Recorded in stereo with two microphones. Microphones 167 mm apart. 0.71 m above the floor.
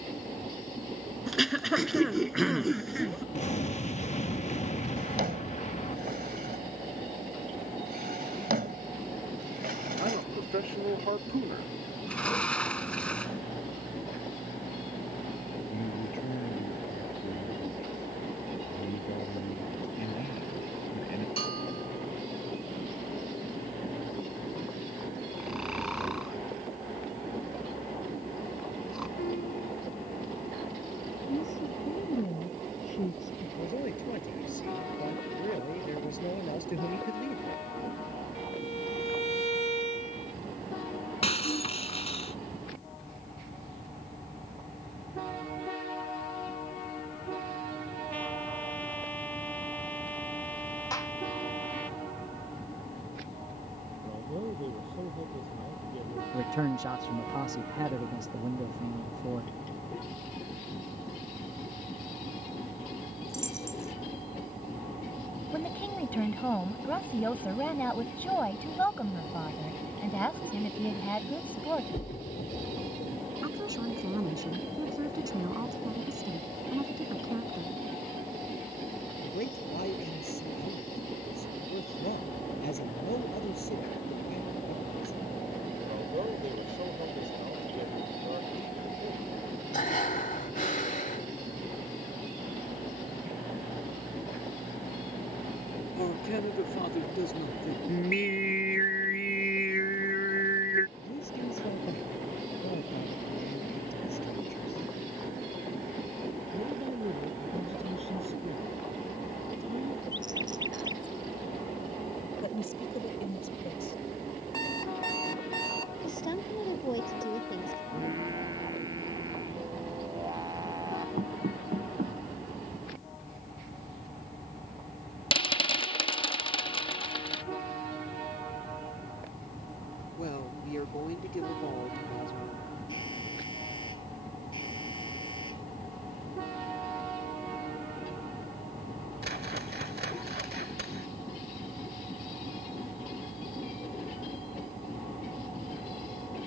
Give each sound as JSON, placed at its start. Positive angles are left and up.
{"t": 1.3, "sound": "throat clearing", "side_deg": 0}
{"t": 3.3, "sound": "an explosion", "side_deg": 45}
{"t": 5.0, "sound": "a drawer", "side_deg": -65}
{"t": 10.0, "sound": "a man speaking", "side_deg": -60}
{"t": 12.1, "sound": "a sliding door", "side_deg": 5}
{"t": 15.7, "sound": "a man speaking", "side_deg": 85}
{"t": 20.0, "sound": "a man speaking", "side_deg": 80}
{"t": 21.4, "sound": "a bell", "side_deg": 35}
{"t": 25.4, "sound": "snoring", "side_deg": -5}
{"t": 29.2, "sound": "a piano", "side_deg": 85}
{"t": 31.3, "sound": "a woman speaking", "side_deg": 45}
{"t": 33.6, "sound": "a man speaking", "side_deg": 50}
{"t": 38.4, "sound": "a violin", "side_deg": 40}
{"t": 41.2, "sound": "breaking glass", "side_deg": 40}
{"t": 48.1, "sound": "a trumpet", "side_deg": 10}
{"t": 50.9, "sound": "a gunshot", "side_deg": 20}
{"t": 54.0, "sound": "a man speaking", "side_deg": -35}
{"t": 56.3, "sound": "a man speaking", "side_deg": -20}
{"t": 63.3, "sound": "a dropped coin", "side_deg": 15}
{"t": 65.5, "sound": "a woman speaking", "side_deg": 10}
{"t": 71.9, "sound": "a splash", "side_deg": 65}
{"t": 73.4, "sound": "a woman speaking", "side_deg": -25}
{"t": 79.2, "sound": "a man speaking", "side_deg": 75}
{"t": 85.8, "sound": "a man speaking", "side_deg": -50}
{"t": 89.7, "sound": "breathing", "side_deg": 50}
{"t": 96.0, "sound": "a man speaking", "side_deg": 65}
{"t": 97.9, "sound": "singing", "side_deg": 65}
{"t": 101.0, "sound": "a woman speaking", "side_deg": 75}
{"t": 106.5, "sound": "a woman speaking", "side_deg": -40}
{"t": 110.1, "sound": "a bird", "side_deg": -25}
{"t": 112.4, "sound": "a woman speaking", "side_deg": 35}
{"t": 114.5, "sound": "an alarm clock", "side_deg": 25}
{"t": 116.0, "sound": "a woman speaking", "side_deg": 25}
{"t": 117.9, "sound": "singing", "side_deg": -25}
{"t": 121.2, "sound": "knocking", "side_deg": -65}
{"t": 125.3, "sound": "a rattle", "side_deg": 30}
{"t": 130.2, "sound": "a woman speaking", "side_deg": 55}
{"t": 132.9, "sound": "an alarm", "side_deg": 30}
{"t": 139.2, "sound": "a whoosh", "side_deg": -75}